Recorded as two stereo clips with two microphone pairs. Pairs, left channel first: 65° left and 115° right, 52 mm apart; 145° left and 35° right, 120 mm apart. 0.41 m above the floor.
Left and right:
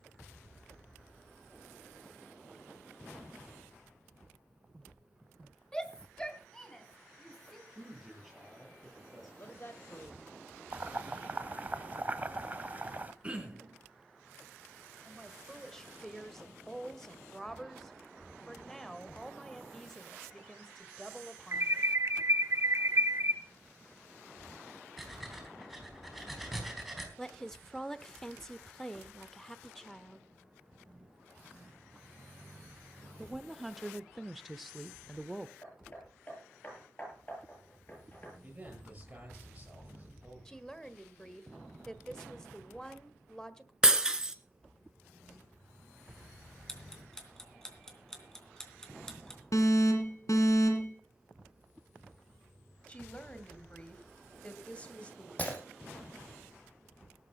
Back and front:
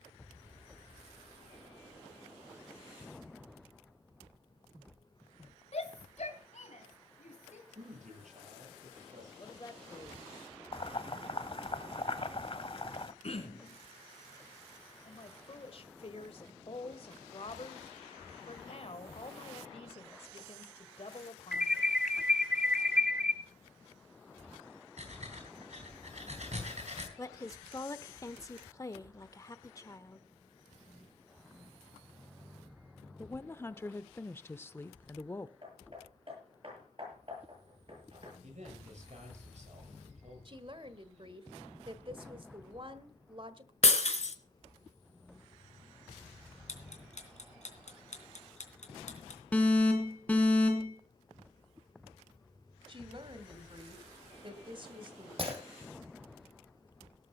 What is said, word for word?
Double upon me. Let his frolic fancy play like a happy child. But when the hunter had finished his sleep and awoke, he then disguised himself. She learned, in brief, that this was the one logical. She learned, in brief, that this was the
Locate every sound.
5.7 s a shout: 140° left, 2.0 m; by 7.6 s 145° left, 4.5 m
7.7 s a man speaking: 25° right, 9 m
9.4 s a woman speaking: 100° left, 2 m
10.7 s boiling: 170° right, 1.0 m
13.2 s throat clearing: straight behind, 3.5 m
15.1 s a woman speaking: 150° left, 1.6 m
21.5 s an alarm: 115° right, 1.2 m
25.0 s breathing: 25° right, 4 m
27.2 s a woman speaking: 135° left, 0.8 m
33.2 s a woman speaking: 155° left, 0.7 m
35.6 s hammering: 5° left, 8 m
38.4 s a man speaking: 50° right, 9.5 m
40.5 s a woman speaking: 10° right, 1.4 m
43.8 s breaking glass: 170° left, 1.1 m
46.7 s ticking: 145° left, 3 m
49.5 s an alarm: 70° left, 2.5 m
52.9 s a woman speaking: 5° left, 2.5 m
55.4 s breaking glass: 5° left, 3.5 m